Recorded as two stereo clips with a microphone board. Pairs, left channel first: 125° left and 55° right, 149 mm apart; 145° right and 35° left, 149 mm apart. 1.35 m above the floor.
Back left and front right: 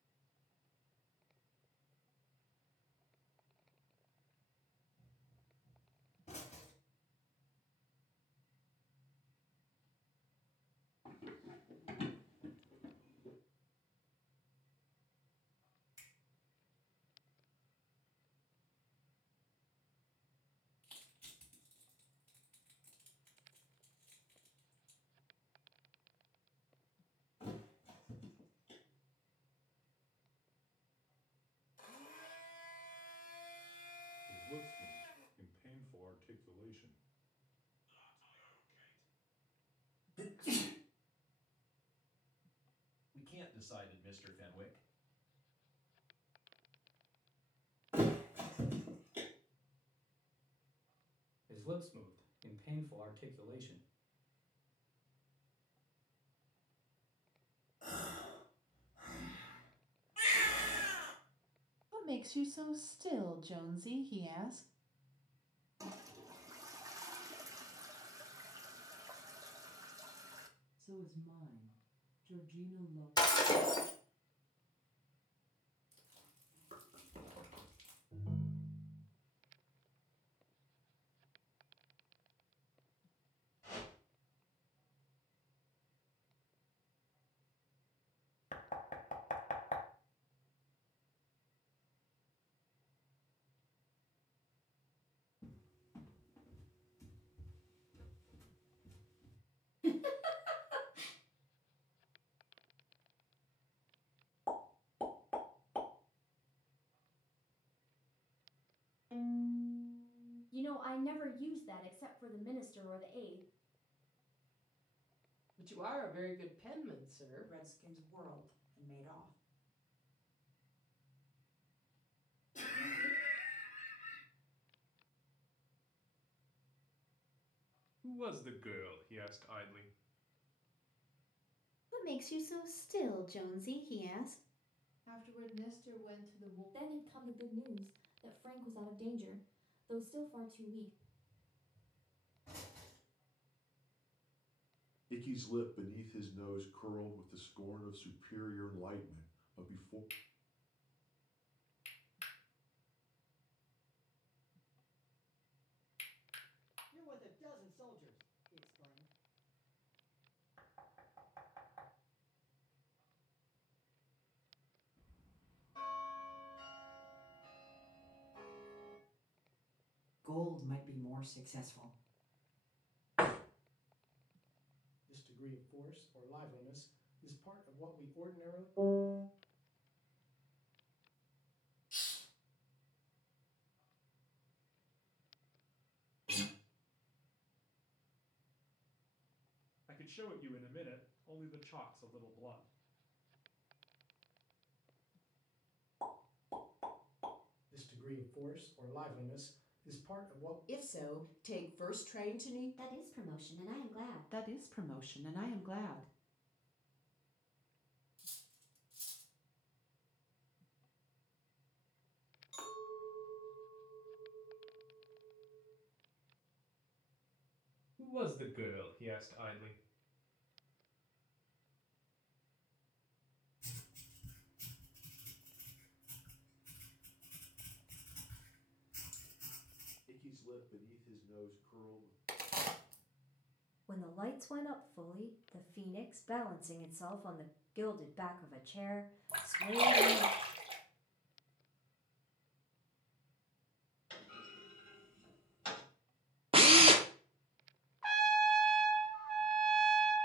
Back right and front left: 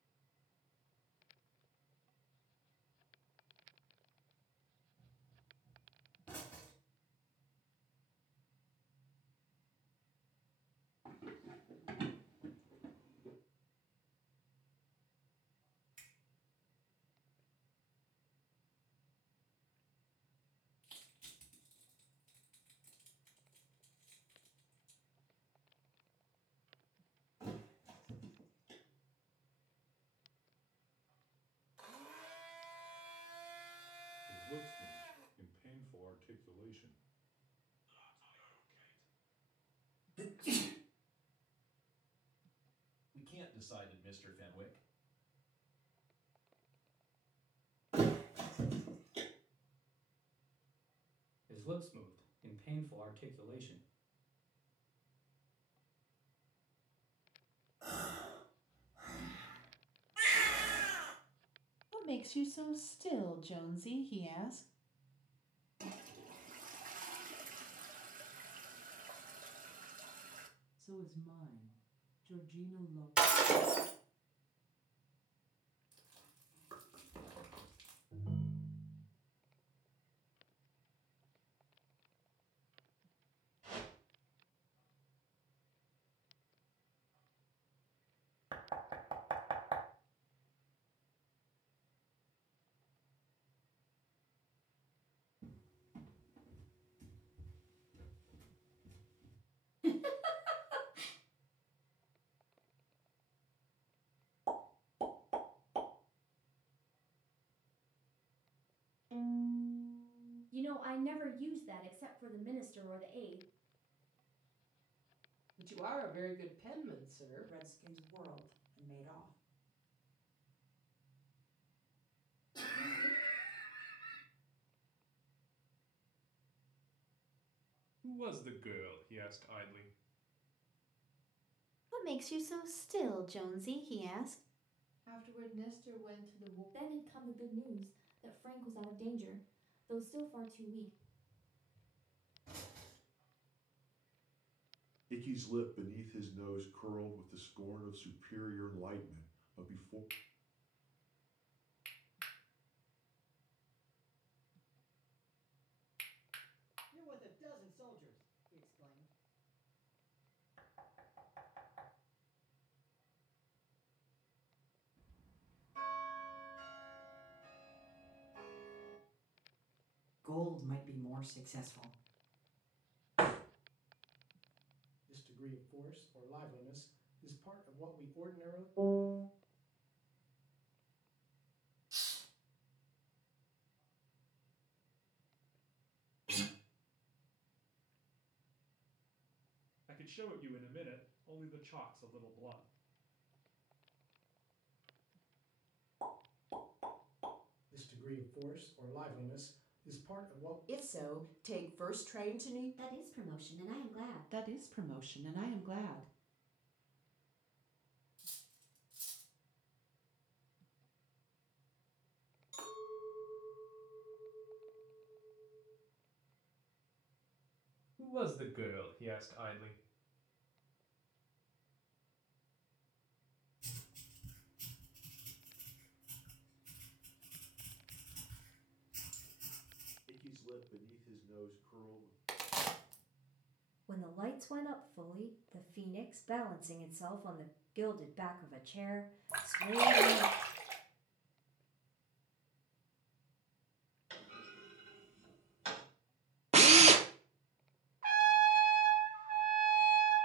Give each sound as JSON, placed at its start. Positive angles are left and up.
{"t": 5.0, "sound": "a pop", "azimuth_deg": 140, "distance_m": 0.9}
{"t": 11.1, "sound": "running footsteps", "azimuth_deg": 80, "distance_m": 2.5}
{"t": 16.0, "sound": "a finger snap", "azimuth_deg": 10, "distance_m": 1.9}
{"t": 20.8, "sound": "crushing", "azimuth_deg": 45, "distance_m": 3.5}
{"t": 27.4, "sound": "a thud", "azimuth_deg": 95, "distance_m": 1.7}
{"t": 31.8, "sound": "a blender", "azimuth_deg": 115, "distance_m": 0.8}
{"t": 34.3, "sound": "a man speaking", "azimuth_deg": 45, "distance_m": 2.5}
{"t": 37.9, "sound": "whispering", "azimuth_deg": 85, "distance_m": 1.2}
{"t": 40.2, "sound": "a sneeze", "azimuth_deg": 60, "distance_m": 2.0}
{"t": 43.1, "sound": "a man speaking", "azimuth_deg": 55, "distance_m": 3.0}
{"t": 47.9, "sound": "a thud", "azimuth_deg": 15, "distance_m": 1.2}
{"t": 51.5, "sound": "a man speaking", "azimuth_deg": 5, "distance_m": 1.4}
{"t": 57.8, "sound": "a gasp", "azimuth_deg": 100, "distance_m": 1.3}
{"t": 60.2, "sound": "a baby crying", "azimuth_deg": 95, "distance_m": 1.4}
{"t": 61.9, "sound": "a woman speaking", "azimuth_deg": -110, "distance_m": 0.6}
{"t": 65.8, "sound": "a toilet flushing", "azimuth_deg": 10, "distance_m": 0.5}
{"t": 70.8, "sound": "a woman speaking", "azimuth_deg": -40, "distance_m": 1.1}
{"t": 73.2, "sound": "breaking glass", "azimuth_deg": 110, "distance_m": 1.1}
{"t": 75.9, "sound": "chewing", "azimuth_deg": -25, "distance_m": 1.6}
{"t": 78.1, "sound": "a ringtone", "azimuth_deg": -15, "distance_m": 0.9}
{"t": 83.6, "sound": "a whoosh", "azimuth_deg": 55, "distance_m": 2.5}
{"t": 88.5, "sound": "knocking", "azimuth_deg": 90, "distance_m": 0.7}
{"t": 95.4, "sound": "a cupboard door", "azimuth_deg": 55, "distance_m": 1.0}
{"t": 99.8, "sound": "a giggle", "azimuth_deg": 85, "distance_m": 2.5}
{"t": 104.5, "sound": "a pop", "azimuth_deg": 50, "distance_m": 1.2}
{"t": 109.1, "sound": "a violin", "azimuth_deg": 20, "distance_m": 1.1}
{"t": 110.5, "sound": "a woman speaking", "azimuth_deg": 60, "distance_m": 1.3}
{"t": 115.6, "sound": "a woman speaking", "azimuth_deg": 30, "distance_m": 1.5}
{"t": 117.4, "sound": "a woman speaking", "azimuth_deg": 30, "distance_m": 2.0}
{"t": 122.5, "sound": "laughter", "azimuth_deg": 155, "distance_m": 0.7}
{"t": 128.0, "sound": "a man speaking", "azimuth_deg": 25, "distance_m": 0.8}
{"t": 131.9, "sound": "a woman speaking", "azimuth_deg": 125, "distance_m": 0.7}
{"t": 135.1, "sound": "a woman speaking", "azimuth_deg": 85, "distance_m": 2.0}
{"t": 136.7, "sound": "a woman speaking", "azimuth_deg": -5, "distance_m": 1.3}
{"t": 141.0, "sound": "a pop", "azimuth_deg": 45, "distance_m": 3.0}
{"t": 145.1, "sound": "a man speaking", "azimuth_deg": 70, "distance_m": 1.0}
{"t": 150.1, "sound": "cutlery clinking", "azimuth_deg": 130, "distance_m": 0.9}
{"t": 156.9, "sound": "a man speaking", "azimuth_deg": 50, "distance_m": 3.0}
{"t": 160.6, "sound": "knocking", "azimuth_deg": 10, "distance_m": 1.2}
{"t": 165.0, "sound": "a bell", "azimuth_deg": 65, "distance_m": 1.2}
{"t": 170.2, "sound": "a man speaking", "azimuth_deg": 90, "distance_m": 2.5}
{"t": 173.2, "sound": "a door slam", "azimuth_deg": 20, "distance_m": 0.8}
{"t": 175.1, "sound": "a man speaking", "azimuth_deg": 80, "distance_m": 1.2}
{"t": 178.8, "sound": "a piano", "azimuth_deg": 15, "distance_m": 1.9}
{"t": 181.9, "sound": "a hiss", "azimuth_deg": 100, "distance_m": 0.6}
{"t": 186.3, "sound": "a guitar", "azimuth_deg": -10, "distance_m": 1.2}
{"t": 189.9, "sound": "a man speaking", "azimuth_deg": 50, "distance_m": 0.9}
{"t": 196.0, "sound": "a pop", "azimuth_deg": 55, "distance_m": 1.4}
{"t": 197.7, "sound": "a man speaking", "azimuth_deg": 35, "distance_m": 2.5}
{"t": 200.7, "sound": "a woman speaking", "azimuth_deg": 110, "distance_m": 1.0}
{"t": 202.8, "sound": "a woman speaking", "azimuth_deg": 40, "distance_m": 1.4}
{"t": 204.3, "sound": "a woman speaking", "azimuth_deg": 45, "distance_m": 0.6}
{"t": 208.2, "sound": "cutlery clinking", "azimuth_deg": -15, "distance_m": 1.0}
{"t": 212.5, "sound": "a clink", "azimuth_deg": 30, "distance_m": 1.4}
{"t": 218.0, "sound": "a man speaking", "azimuth_deg": -35, "distance_m": 0.8}
{"t": 223.6, "sound": "writing", "azimuth_deg": 50, "distance_m": 3.0}
{"t": 230.1, "sound": "a man speaking", "azimuth_deg": 90, "distance_m": 1.3}
{"t": 232.3, "sound": "a crack", "azimuth_deg": -55, "distance_m": 0.7}
{"t": 233.9, "sound": "a woman speaking", "azimuth_deg": 50, "distance_m": 0.9}
{"t": 239.3, "sound": "a splash", "azimuth_deg": -30, "distance_m": 0.5}
{"t": 244.1, "sound": "a clunk", "azimuth_deg": 75, "distance_m": 2.5}
{"t": 246.5, "sound": "a drill", "azimuth_deg": -5, "distance_m": 0.6}
{"t": 248.0, "sound": "a trumpet", "azimuth_deg": 35, "distance_m": 0.8}